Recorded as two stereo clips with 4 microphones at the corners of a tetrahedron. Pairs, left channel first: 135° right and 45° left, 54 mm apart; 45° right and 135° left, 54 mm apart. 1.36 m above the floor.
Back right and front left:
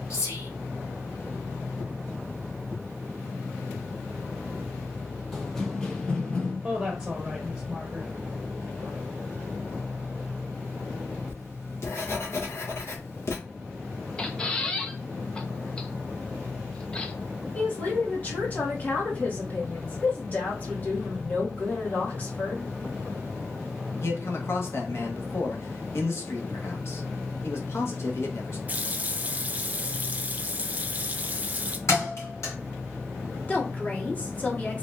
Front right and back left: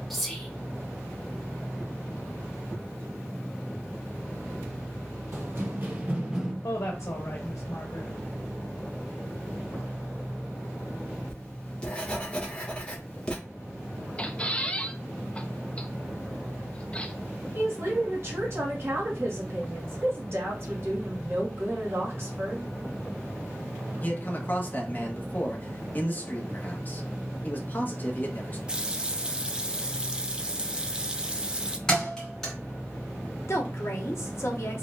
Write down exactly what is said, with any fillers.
Sí. Oh, that's all right, Miss Margaret. He's leaving the church on account of his opinions. His doubts would do him no good at Oxford. He had come across that man before, in the street perhaps. He was positive he had never seen. Don't graze, Sylvia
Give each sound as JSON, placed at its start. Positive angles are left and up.
{"t": 0.1, "sound": "whispering", "azimuth_deg": -135, "distance_m": 1.5}
{"t": 5.3, "sound": "running footsteps", "azimuth_deg": 145, "distance_m": 2.0}
{"t": 6.6, "sound": "a woman speaking", "azimuth_deg": -30, "distance_m": 1.0}
{"t": 11.3, "sound": "writing", "azimuth_deg": -115, "distance_m": 1.5}
{"t": 14.2, "sound": "a squeak", "azimuth_deg": -85, "distance_m": 0.6}
{"t": 17.5, "sound": "a woman speaking", "azimuth_deg": 170, "distance_m": 1.8}
{"t": 24.0, "sound": "a man speaking", "azimuth_deg": -100, "distance_m": 1.3}
{"t": 28.7, "sound": "a running tap", "azimuth_deg": 75, "distance_m": 0.5}
{"t": 31.9, "sound": "a thud", "azimuth_deg": -125, "distance_m": 3.0}
{"t": 33.5, "sound": "a woman speaking", "azimuth_deg": -75, "distance_m": 1.4}